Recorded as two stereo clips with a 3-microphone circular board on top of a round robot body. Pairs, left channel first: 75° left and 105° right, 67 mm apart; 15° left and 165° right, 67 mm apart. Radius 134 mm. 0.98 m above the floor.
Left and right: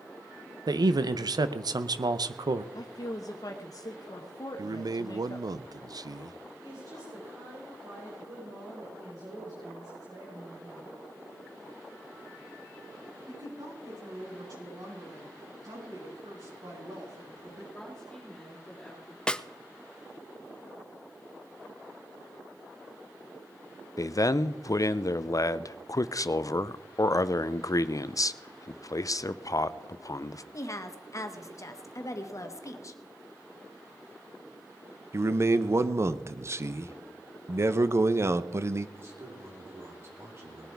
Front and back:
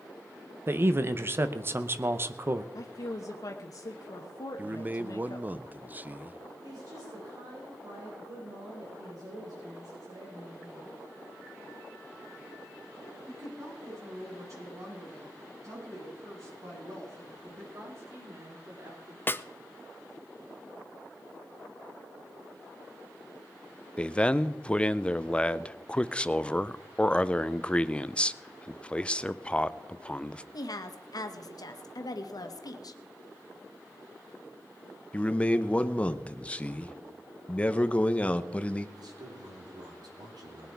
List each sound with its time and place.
0.7 s a man speaking: 115° right, 0.8 m
2.8 s a woman speaking: 45° left, 1.1 m
4.6 s a man speaking: 105° right, 0.6 m
6.6 s a woman speaking: 140° right, 4.5 m
13.3 s a woman speaking: 130° right, 9.5 m
17.7 s a woman speaking: 155° left, 4 m
19.3 s a snare drum: 10° left, 0.8 m
24.0 s a man speaking: 85° left, 0.6 m
30.5 s a woman speaking: 35° left, 1.5 m
35.1 s a man speaking: 55° right, 0.7 m
39.0 s a man speaking: 155° right, 3 m